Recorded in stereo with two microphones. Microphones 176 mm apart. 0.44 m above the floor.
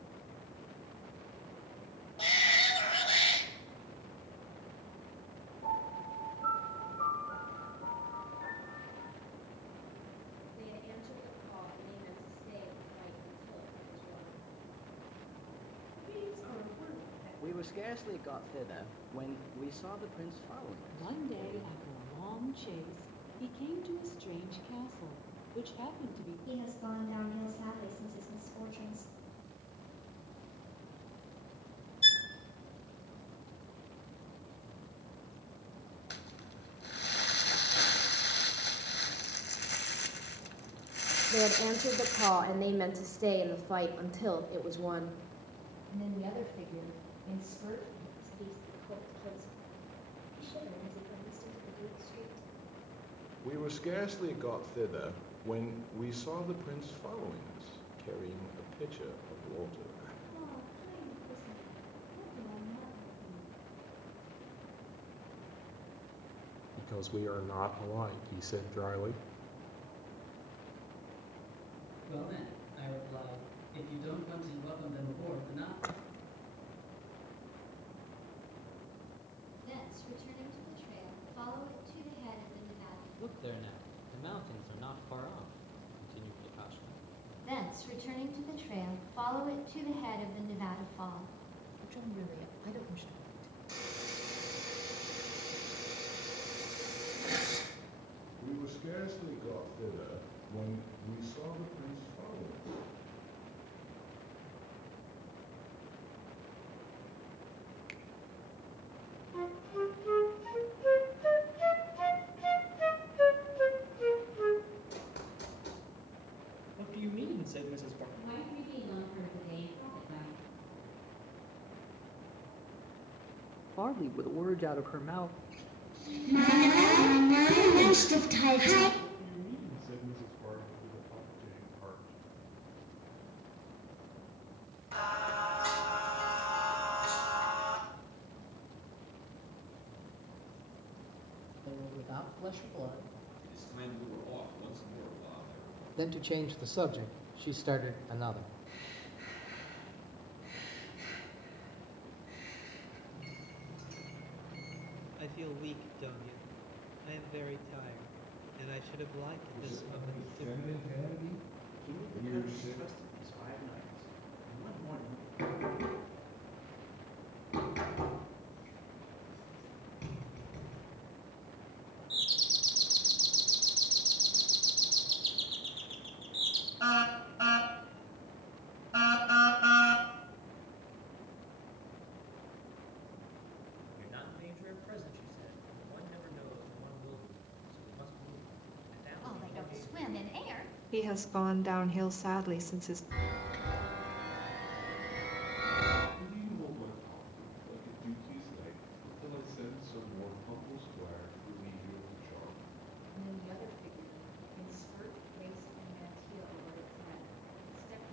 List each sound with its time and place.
2.2 s a shout: 30° left (ahead or behind), 1.8 m
5.6 s a piano: 75° left (ahead or behind), 9.5 m
10.5 s a woman speaking: 60° left (ahead or behind), 7 m
15.9 s a woman speaking: 5° left (ahead or behind), 5 m
17.4 s a man speaking: 5° left (ahead or behind), 0.8 m
20.9 s a woman speaking: 30° left (ahead or behind), 1.4 m
26.4 s a woman speaking: 25° left (ahead or behind), 8.5 m
32.0 s a violin: 40° left (ahead or behind), 0.9 m
36.1 s crumpling: 75° left (ahead or behind), 0.6 m
41.3 s a woman speaking: 20° right (ahead or behind), 1.1 m
45.9 s a woman speaking: 35° right (ahead or behind), 3 m
48.2 s a woman speaking: 25° right (ahead or behind), 6 m
53.4 s a man speaking: centre (ahead or behind), 1.6 m
60.2 s a woman speaking: 35° left (ahead or behind), 6 m
66.8 s a man speaking: 20° left (ahead or behind), 0.9 m
72.1 s a man speaking: 75° left (ahead or behind), 7 m
75.8 s a splash: 15° left (ahead or behind), 0.7 m
79.7 s a woman speaking: 25° left (ahead or behind), 5.5 m
83.2 s a man speaking: 30° left (ahead or behind), 1.1 m
87.5 s a woman speaking: 10° left (ahead or behind), 4 m
91.8 s a woman speaking: 60° right (ahead or behind), 1.9 m
93.7 s a buzzer: 20° right (ahead or behind), 5.5 m
98.4 s a man speaking: 20° left (ahead or behind), 5.5 m
102.6 s a whoosh: 25° left (ahead or behind), 4.5 m
107.9 s a finger snap: 5° left (ahead or behind), 0.8 m
109.3 s a flute: 5° left (ahead or behind), 1.5 m
114.9 s running footsteps: 80° left, 3 m
116.8 s a man speaking: 55° right (ahead or behind), 2.5 m
118.2 s a woman speaking: 55° left (ahead or behind), 4.5 m
123.8 s a man speaking: 10° left (ahead or behind), 0.7 m
125.4 s a cupboard door: 60° right (ahead or behind), 1.9 m
129.0 s a man speaking: 15° right (ahead or behind), 2.5 m
134.9 s singing: 35° right (ahead or behind), 3.5 m
141.7 s a man speaking: 25° right (ahead or behind), 2.5 m
143.4 s a man speaking: 60° left (ahead or behind), 6 m
146.0 s a man speaking: 25° right (ahead or behind), 0.9 m
148.7 s breathing: 80° left, 4 m
153.1 s a microwave: 55° left (ahead or behind), 4.5 m
155.2 s a man speaking: 45° right (ahead or behind), 1.1 m
159.5 s a man speaking: 50° left (ahead or behind), 4.5 m
161.7 s a man speaking: 25° right (ahead or behind), 5.5 m
165.4 s knocking: 80° left, 6 m
172.1 s a doorbell: 35° right (ahead or behind), 2.0 m
176.8 s a car horn: 15° right (ahead or behind), 2.5 m
183.9 s a man speaking: 65° right (ahead or behind), 2.5 m
189.2 s a woman speaking: centre (ahead or behind), 3 m
190.9 s a woman speaking: centre (ahead or behind), 1.0 m
193.1 s a chime: 85° right, 2.5 m
196.2 s a man speaking: 55° left (ahead or behind), 8.5 m
203.1 s a woman speaking: 10° right (ahead or behind), 5.5 m